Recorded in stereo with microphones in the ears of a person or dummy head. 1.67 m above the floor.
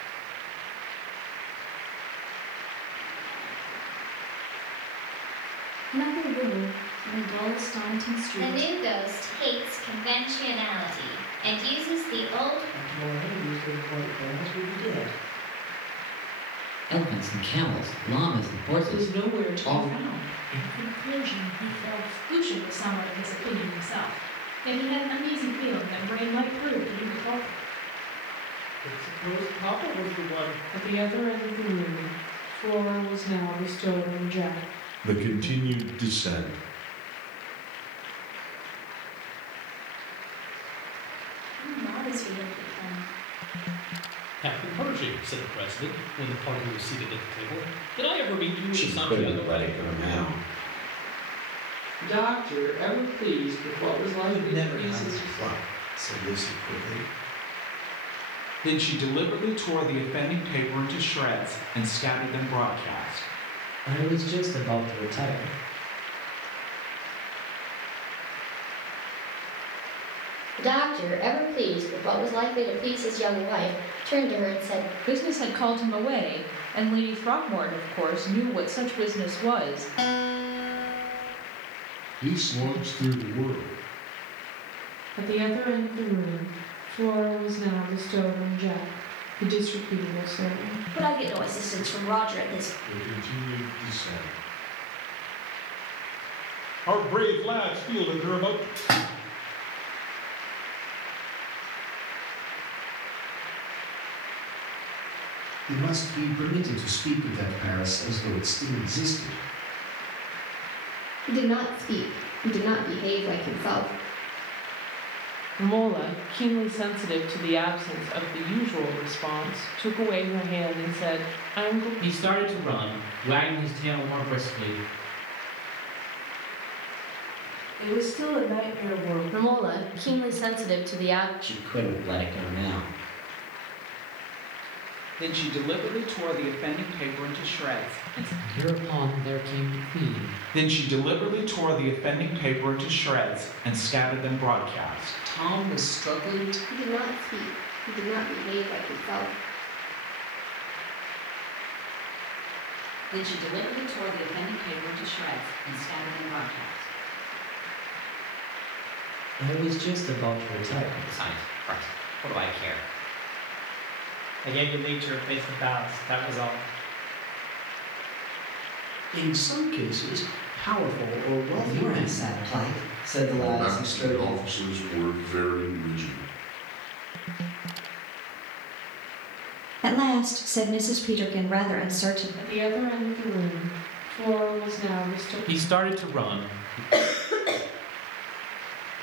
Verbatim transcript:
Another rule in Dole Staunton Street. The new ghost hates conventionality and uses the old... Elephants and camels, llamas and horses... was nowhere to be found. In conclusion, he felt Lucian was somewhat of his opinion himself, and he had an uneasy feeling that Brain might prove to be the culprit. But suppose Papa was the one at the other end of the room. Flora was now bestowed on Jack. The continued descent. How odd is he at the time? Happy Pershing, said the president, when the party was seated at the table. Did I ever meet you? She's putting the wedding for now. Doctor, ever pleased with what was like to never had his flock, said Lucy quickly. Then she deliberately tore the offending paper into shreds and scattered them broadcast. I was just about to retire. The doctor, ever pleased with what was likely to please his young wife, turned to her and said, business had called him away, and Lady Throckmorton, of course, knew what such business was. He slugs through the world. At the other end of the room, Flora was now bestowed on Jack, the disreputable servant. But I get no assistance from Roger at this. The continued descent. Our brave lads fielded her about... He must be permitted to speak of that Paris as though it still existed. He did not speak. He did not behave like himself. Mola, keenly sensitive to the absence of the usual response, took away her hand and said, I'm going... He started to run, wagging his tail more briskly. It was still a nightmare world. Mola, keenly sensitive to the absence... She couldn't have let it go now. Then she deliberately tore the offending paper into shreds. And hereupon there came the Queen. Then she deliberately tore the offending paper into shreds and scattered them broadcast. Tom was struggling to... He did not speak. He did not behave like himself. Then she deliberately tore the offending paper into shreds and scattered them broadcast. I was just about to retire. Besides, right. What do I care? I gave you leave to replace the balance, that was all. In some cases, powerful or wealthy men in that plight, said the lad as he strode in. The officers were very rigid. At last, said Missus Peterkin, rather uncertain. At the other end of the room, Flora was now restored. He started to run.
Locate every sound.
5.9 s a woman speaking: 70° right (ahead or behind), 1.4 m
8.3 s a woman speaking: 70° right (ahead or behind), 1.9 m
12.7 s a woman speaking: 40° right (ahead or behind), 1.8 m
16.9 s a man speaking: 30° left (ahead or behind), 1.0 m
18.9 s a woman speaking: 50° right (ahead or behind), 1.5 m
20.5 s a woman speaking: 65° right (ahead or behind), 1.6 m
22.3 s a woman speaking: 65° right (ahead or behind), 1.6 m
28.8 s a woman speaking: 40° left (ahead or behind), 0.7 m
30.7 s a woman speaking: 35° left (ahead or behind), 0.7 m
35.0 s a man speaking: 40° right (ahead or behind), 0.5 m
41.5 s a woman speaking: 70° right (ahead or behind), 1.6 m
44.4 s a man speaking: 30° left (ahead or behind), 0.7 m
48.7 s a man speaking: 75° right (ahead or behind), 1.3 m
52.0 s a woman speaking: 60° right (ahead or behind), 1.3 m
54.2 s a man speaking: 15° right (ahead or behind), 1.4 m
58.6 s a woman speaking: 40° left (ahead or behind), 0.6 m
63.9 s a man speaking: 20° right (ahead or behind), 0.6 m
70.6 s a woman speaking: 20° right (ahead or behind), 1.2 m
75.1 s a woman speaking: 25° right (ahead or behind), 0.5 m
80.0 s a guitar: 65° left (ahead or behind), 0.8 m
82.2 s a man speaking: 10° right (ahead or behind), 0.5 m
85.2 s a woman speaking: 55° right (ahead or behind), 0.6 m
91.0 s a woman speaking: 5° left (ahead or behind), 0.5 m
92.8 s a man speaking: 75° right (ahead or behind), 1.6 m
96.9 s a man speaking: 25° left (ahead or behind), 0.6 m
98.8 s a splash: 35° right (ahead or behind), 1.0 m
105.7 s a man speaking: 55° right (ahead or behind), 1.3 m
111.3 s a woman speaking: 20° left (ahead or behind), 0.7 m
115.6 s a woman speaking: 5° left (ahead or behind), 0.5 m
122.0 s a man speaking: 80° right, 1.0 m
127.8 s a woman speaking: 50° right (ahead or behind), 1.3 m
129.3 s a woman speaking: 65° right (ahead or behind), 0.7 m
131.4 s a man speaking: 25° right (ahead or behind), 0.9 m
135.2 s a woman speaking: 15° right (ahead or behind), 0.7 m
138.4 s a man speaking: 50° right (ahead or behind), 0.7 m
140.5 s a woman speaking: 35° right (ahead or behind), 0.8 m
145.2 s a woman speaking: 70° right (ahead or behind), 1.0 m
146.7 s a woman speaking: 55° right (ahead or behind), 1.0 m
153.1 s a woman speaking: 80° right, 1.8 m
159.4 s a man speaking: 70° right (ahead or behind), 1.8 m
161.1 s a man speaking: 15° right (ahead or behind), 0.9 m
164.4 s a man speaking: 25° right (ahead or behind), 0.8 m
169.1 s a man speaking: 80° right, 1.0 m
171.6 s a man speaking: 5° right (ahead or behind), 1.5 m
173.3 s a man speaking: 40° right (ahead or behind), 1.4 m
179.8 s a woman speaking: 20° right (ahead or behind), 0.7 m
182.4 s a woman speaking: 5° right (ahead or behind), 1.2 m
185.5 s a man speaking: 75° right (ahead or behind), 0.6 m
186.9 s a cough: 25° left (ahead or behind), 0.5 m